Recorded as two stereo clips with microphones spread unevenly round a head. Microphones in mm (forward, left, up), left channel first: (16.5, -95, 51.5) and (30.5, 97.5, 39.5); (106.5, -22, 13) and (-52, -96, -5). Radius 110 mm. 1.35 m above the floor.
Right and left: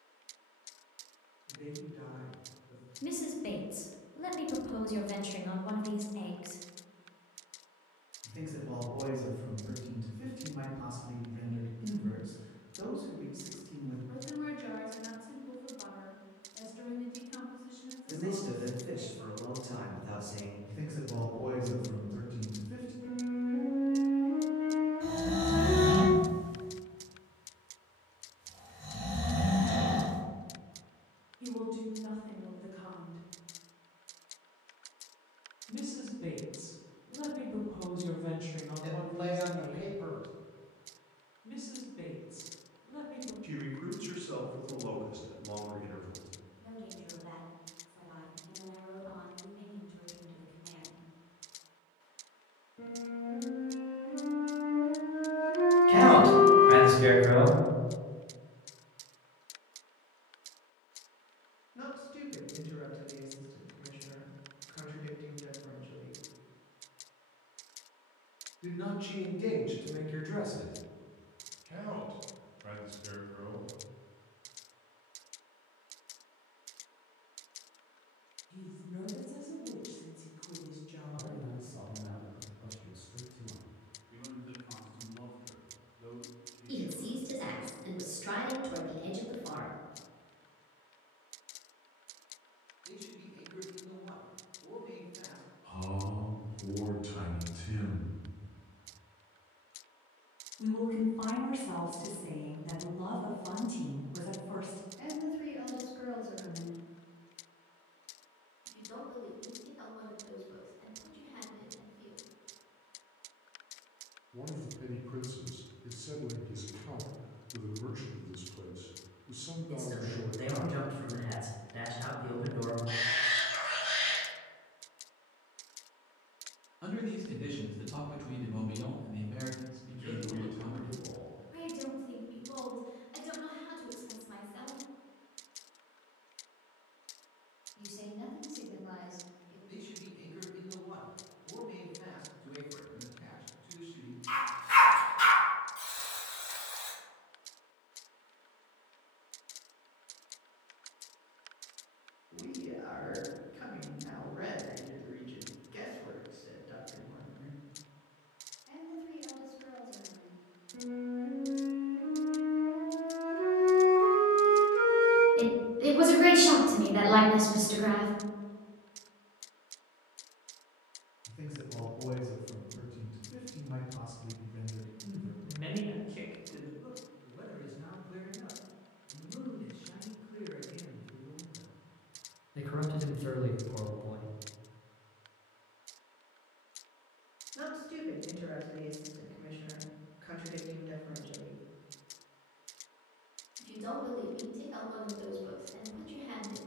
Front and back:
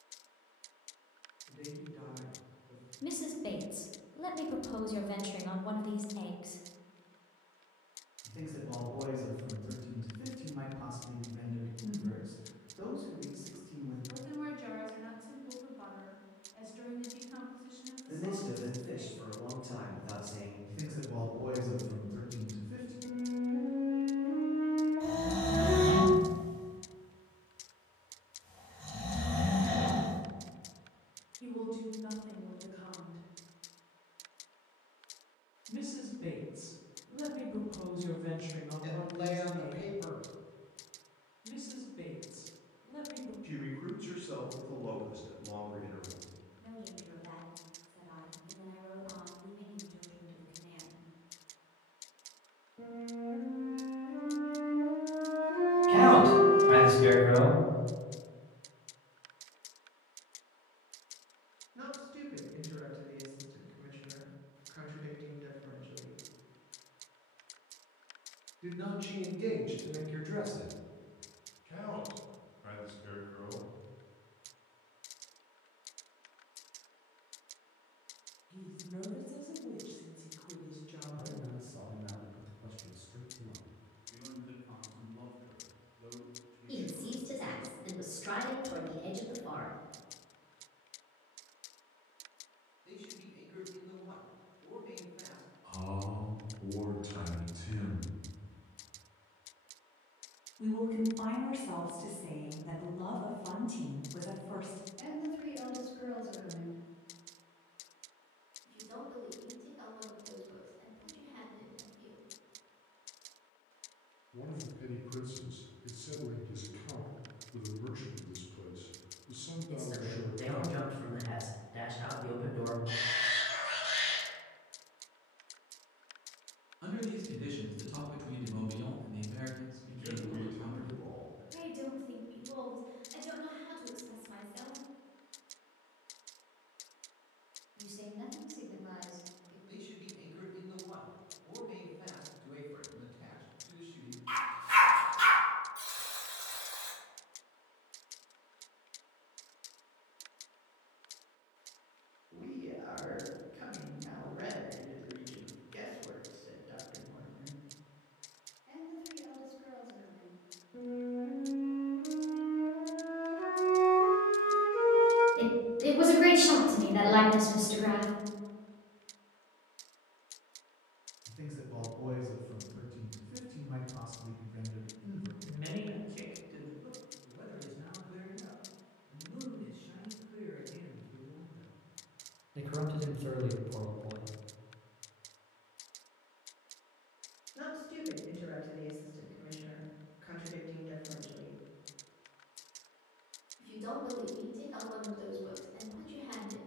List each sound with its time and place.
1.5 s a woman speaking: 70° right, 1.3 m
3.0 s a woman speaking: 45° right, 0.6 m
8.2 s a man speaking: 130° left, 1.1 m
14.1 s a woman speaking: 70° right, 1.4 m
18.1 s a man speaking: 120° left, 1.1 m
20.6 s a man speaking: 170° left, 0.6 m
23.0 s a flute: 105° right, 1.6 m
25.0 s snoring: 35° right, 1.1 m
31.4 s a woman speaking: 145° left, 1.4 m
35.7 s a woman speaking: 160° right, 0.8 m
38.8 s a woman speaking: straight ahead, 0.8 m
41.4 s a woman speaking: 35° right, 0.9 m
43.4 s a man speaking: 105° left, 0.7 m
46.6 s a woman speaking: 105° right, 1.5 m
52.8 s a flute: 55° right, 1.4 m
55.9 s a man speaking: 90° left, 1.0 m
61.8 s a woman speaking: 145° right, 0.8 m
68.6 s a man speaking: 125° right, 1.0 m
71.7 s a man speaking: 40° left, 0.8 m
78.5 s a woman speaking: 55° right, 0.7 m
81.1 s a man speaking: 160° right, 1.0 m
84.1 s a man speaking: 155° left, 1.0 m
86.7 s a woman speaking: 115° left, 1.0 m
92.8 s a man speaking: 75° left, 1.3 m
95.6 s a man speaking: 85° right, 1.3 m
100.6 s a woman speaking: 35° right, 1.4 m
105.0 s a woman speaking: 100° right, 1.6 m
108.7 s a woman speaking: 100° right, 1.6 m
114.3 s a man speaking: 15° left, 0.6 m
119.7 s a man speaking: 70° left, 1.2 m
122.9 s a shout: 35° right, 0.9 m
126.8 s a man speaking: 170° left, 0.7 m
129.9 s a man speaking: 110° right, 1.7 m
131.5 s a woman speaking: 110° right, 1.1 m
137.8 s a woman speaking: 155° right, 0.8 m
139.7 s a man speaking: 90° right, 1.4 m
144.3 s a dog barking: 95° right, 1.7 m
145.8 s a buzzer: 85° right, 1.2 m
152.3 s a man speaking: 110° right, 1.4 m
158.7 s a woman speaking: 120° right, 1.2 m
160.7 s a flute: 115° left, 0.7 m
165.4 s a woman speaking: 85° left, 1.1 m
171.3 s a man speaking: 155° right, 0.7 m
175.4 s a woman speaking: 170° left, 0.9 m
176.8 s a man speaking: 105° right, 1.7 m
182.6 s a man speaking: 105° right, 0.6 m
187.6 s a woman speaking: 85° left, 1.1 m
193.6 s a woman speaking: 140° left, 1.3 m